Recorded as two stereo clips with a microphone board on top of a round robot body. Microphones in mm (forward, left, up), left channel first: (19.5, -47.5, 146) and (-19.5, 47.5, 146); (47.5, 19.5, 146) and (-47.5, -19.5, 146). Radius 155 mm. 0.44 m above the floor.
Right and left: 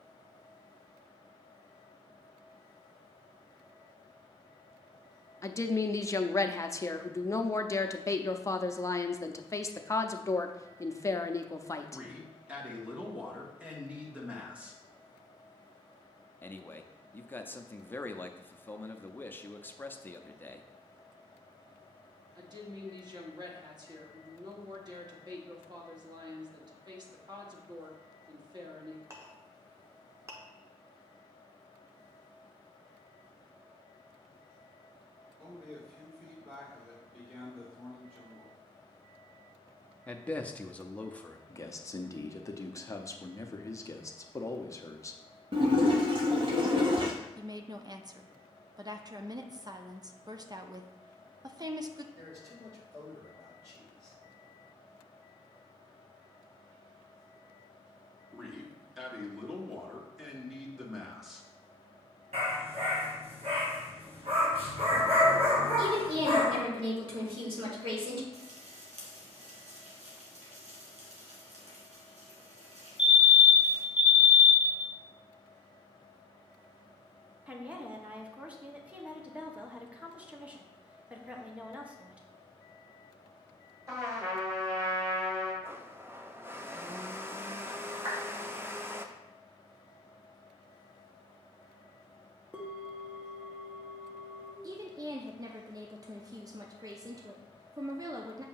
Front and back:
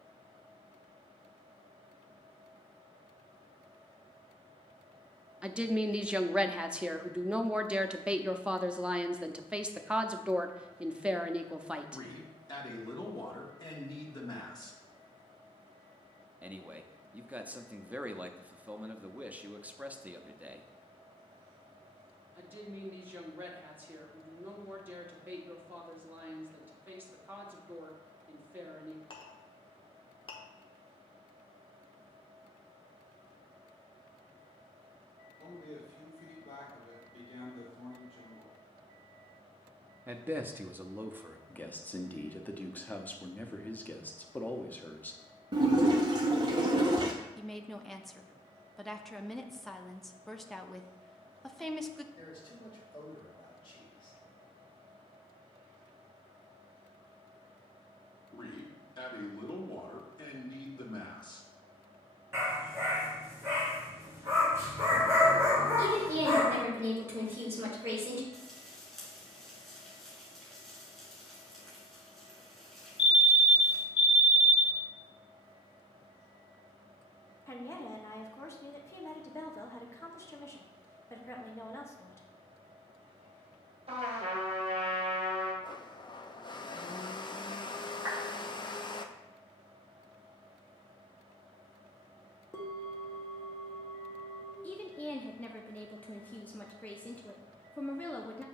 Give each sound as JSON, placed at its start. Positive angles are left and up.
{"t": 5.4, "sound": "a woman speaking", "azimuth_deg": -85, "distance_m": 0.7}
{"t": 11.9, "sound": "a man speaking", "azimuth_deg": 40, "distance_m": 1.8}
{"t": 16.4, "sound": "a man speaking", "azimuth_deg": -105, "distance_m": 0.7}
{"t": 22.4, "sound": "a woman speaking", "azimuth_deg": 140, "distance_m": 1.7}
{"t": 29.1, "sound": "a clink", "azimuth_deg": 50, "distance_m": 1.1}
{"t": 35.4, "sound": "a man speaking", "azimuth_deg": 35, "distance_m": 1.9}
{"t": 40.1, "sound": "a man speaking", "azimuth_deg": -125, "distance_m": 0.7}
{"t": 41.5, "sound": "a man speaking", "azimuth_deg": -40, "distance_m": 0.9}
{"t": 45.5, "sound": "a splash", "azimuth_deg": 155, "distance_m": 0.8}
{"t": 47.4, "sound": "a woman speaking", "azimuth_deg": 110, "distance_m": 0.8}
{"t": 52.1, "sound": "a man speaking", "azimuth_deg": 55, "distance_m": 2.5}
{"t": 58.3, "sound": "a man speaking", "azimuth_deg": 25, "distance_m": 1.8}
{"t": 62.3, "sound": "a dog barking", "azimuth_deg": 135, "distance_m": 2.0}
{"t": 65.8, "sound": "a woman speaking", "azimuth_deg": 140, "distance_m": 3.0}
{"t": 68.3, "sound": "frying", "azimuth_deg": 110, "distance_m": 1.5}
{"t": 73.0, "sound": "a fire alarm", "azimuth_deg": 35, "distance_m": 3.0}
{"t": 77.5, "sound": "a woman speaking", "azimuth_deg": 50, "distance_m": 1.3}
{"t": 83.9, "sound": "a trumpet", "azimuth_deg": 175, "distance_m": 1.7}
{"t": 85.6, "sound": "a blender", "azimuth_deg": 50, "distance_m": 0.7}
{"t": 88.0, "sound": "a clap", "azimuth_deg": 140, "distance_m": 2.5}
{"t": 92.5, "sound": "a bell", "azimuth_deg": 50, "distance_m": 1.5}
{"t": 94.6, "sound": "a woman speaking", "azimuth_deg": 90, "distance_m": 0.8}